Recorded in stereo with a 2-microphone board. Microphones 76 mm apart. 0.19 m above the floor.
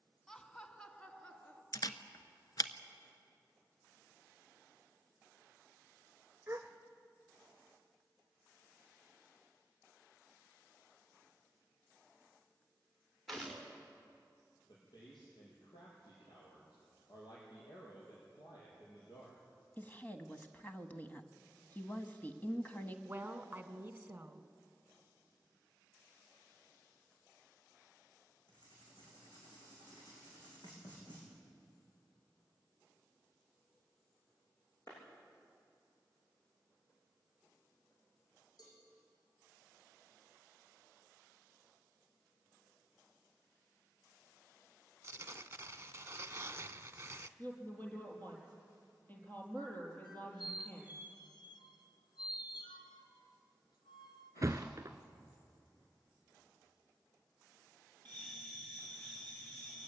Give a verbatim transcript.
His head was proudly up. He was the incarnate. Well, I believe so. You open the window at once and call murder as loud as you can.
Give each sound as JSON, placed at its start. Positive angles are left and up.
{"t": 0.3, "sound": "laughter", "side_deg": 5, "distance_m": 1.3}
{"t": 1.7, "sound": "a camera shutter", "side_deg": 55, "distance_m": 1.0}
{"t": 6.5, "sound": "a gasp", "side_deg": -25, "distance_m": 1.6}
{"t": 13.3, "sound": "a gunshot", "side_deg": 0, "distance_m": 5.5}
{"t": 14.7, "sound": "a man speaking", "side_deg": 80, "distance_m": 6.0}
{"t": 19.8, "sound": "a woman speaking", "side_deg": 25, "distance_m": 1.1}
{"t": 23.1, "sound": "a woman speaking", "side_deg": -25, "distance_m": 1.4}
{"t": 28.5, "sound": "writing", "side_deg": 70, "distance_m": 8.0}
{"t": 34.9, "sound": "a clap", "side_deg": 35, "distance_m": 9.5}
{"t": 38.6, "sound": "a cowbell", "side_deg": 60, "distance_m": 9.0}
{"t": 45.0, "sound": "tearing paper", "side_deg": -35, "distance_m": 0.6}
{"t": 47.4, "sound": "a woman speaking", "side_deg": 25, "distance_m": 4.5}
{"t": 50.0, "sound": "a squeak", "side_deg": 80, "distance_m": 1.9}
{"t": 54.4, "sound": "a thud", "side_deg": -40, "distance_m": 1.7}
{"t": 58.0, "sound": "a bell", "side_deg": 15, "distance_m": 5.5}